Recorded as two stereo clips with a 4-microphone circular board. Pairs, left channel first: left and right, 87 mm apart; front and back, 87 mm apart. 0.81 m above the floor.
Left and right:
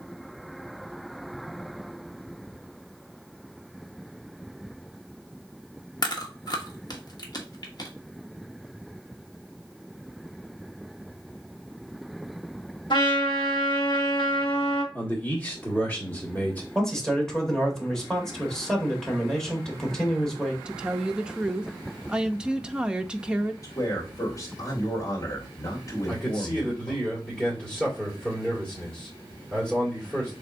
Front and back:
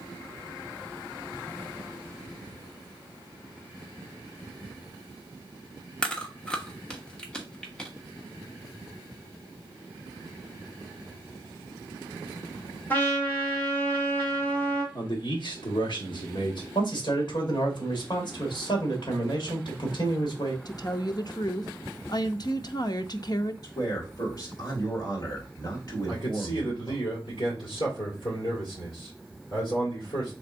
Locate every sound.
6.0 s chewing: 75° left, 1.1 m
12.9 s a trumpet: 65° left, 2 m
14.9 s a man speaking: 20° left, 1.9 m
16.8 s a man speaking: 10° left, 1.8 m
20.6 s a woman speaking: 10° right, 0.5 m
23.6 s a man speaking: 40° left, 3 m
26.1 s a man speaking: 15° left, 2.5 m